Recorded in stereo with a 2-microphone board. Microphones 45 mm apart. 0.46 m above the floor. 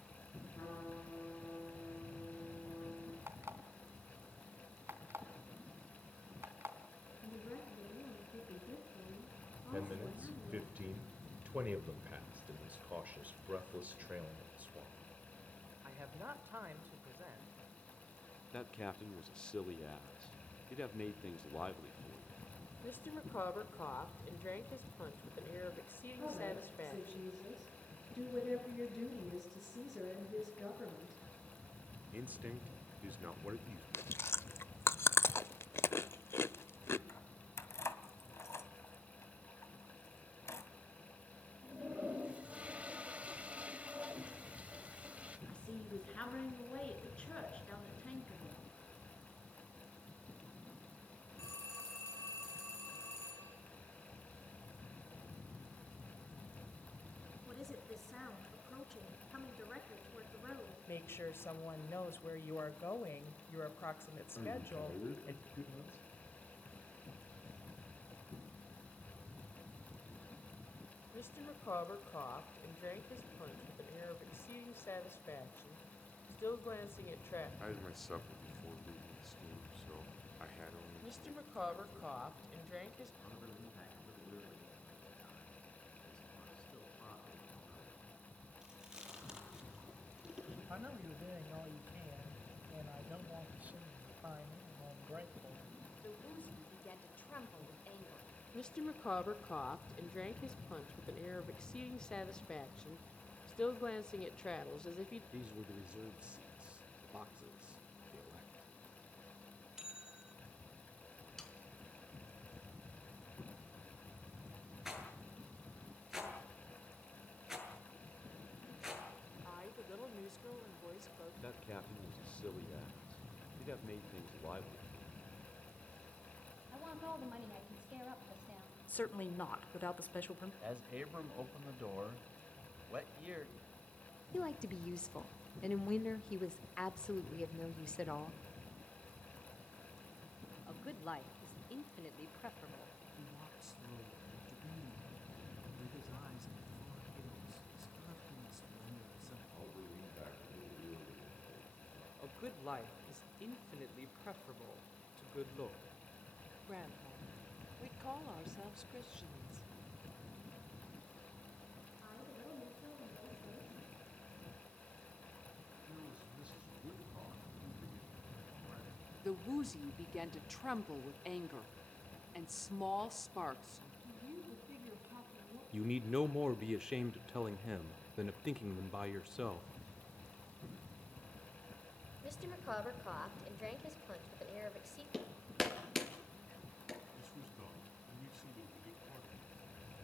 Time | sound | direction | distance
0.5 | a trumpet | 65° left (ahead or behind) | 7 m
3.3 | an alarm clock | 70° right (ahead or behind) | 2.5 m
7.2 | a woman speaking | 50° left (ahead or behind) | 5.5 m
9.7 | a man speaking | 35° right (ahead or behind) | 1.7 m
15.8 | a man speaking | 50° right (ahead or behind) | 2 m
18.5 | a man speaking | 25° left (ahead or behind) | 0.9 m
22.8 | a woman speaking | 50° left (ahead or behind) | 1.7 m
26.2 | a woman speaking | 5° left (ahead or behind) | 8 m
32.1 | a man speaking | 35° right (ahead or behind) | 0.9 m
33.9 | chewing | 65° left (ahead or behind) | 0.6 m
37.1 | keys jangling | 75° left (ahead or behind) | 2 m
41.6 | a toilet flushing | 30° right (ahead or behind) | 2 m
45.5 | a woman speaking | 25° left (ahead or behind) | 6 m
51.4 | a phone ringing | 70° left (ahead or behind) | 8.5 m
57.5 | a woman speaking | 5° left (ahead or behind) | 4.5 m
60.9 | a woman speaking | 60° left (ahead or behind) | 2.0 m
64.3 | a man speaking | 50° left (ahead or behind) | 6.5 m
71.1 | a woman speaking | 60° left (ahead or behind) | 1.9 m
77.6 | a man speaking | 5° left (ahead or behind) | 1.2 m
81.0 | a woman speaking | 5° right (ahead or behind) | 2.0 m
83.2 | a man speaking | 20° left (ahead or behind) | 5.5 m
88.6 | chewing | 10° right (ahead or behind) | 9.5 m
90.7 | a man speaking | 40° right (ahead or behind) | 2.5 m
96.0 | a woman speaking | 40° left (ahead or behind) | 2.5 m
98.5 | a woman speaking | 20° left (ahead or behind) | 0.8 m
105.3 | a man speaking | 25° right (ahead or behind) | 1.1 m
109.8 | a bell | 15° right (ahead or behind) | 2.5 m
111.4 | sawing | 10° left (ahead or behind) | 4 m
114.8 | a rattle | 5° right (ahead or behind) | 8.5 m
119.4 | a woman speaking | 5° left (ahead or behind) | 1.8 m
121.4 | a man speaking | 30° left (ahead or behind) | 1.2 m
126.7 | a woman speaking | 25° right (ahead or behind) | 2.5 m
128.9 | a woman speaking | 40° left (ahead or behind) | 1.1 m
130.6 | a man speaking | 30° right (ahead or behind) | 2 m
134.3 | a woman speaking | 20° left (ahead or behind) | 0.9 m
140.7 | a man speaking | 30° left (ahead or behind) | 0.9 m
143.2 | a man speaking | 10° right (ahead or behind) | 4 m
149.5 | a man speaking | 55° left (ahead or behind) | 7 m
152.2 | a man speaking | 20° left (ahead or behind) | 1.6 m
156.7 | a woman speaking | 15° right (ahead or behind) | 1.1 m
162.0 | a woman speaking | 45° left (ahead or behind) | 6.5 m
165.9 | a man speaking | 30° right (ahead or behind) | 3.5 m
169.2 | a woman speaking | 5° left (ahead or behind) | 0.9 m
174.0 | a woman speaking | 50° right (ahead or behind) | 4.5 m
175.7 | a man speaking | 15° right (ahead or behind) | 0.8 m
182.2 | a woman speaking | centre (ahead or behind) | 2 m
185.1 | hammering | 10° left (ahead or behind) | 3.5 m
187.2 | a man speaking | 10° right (ahead or behind) | 3.5 m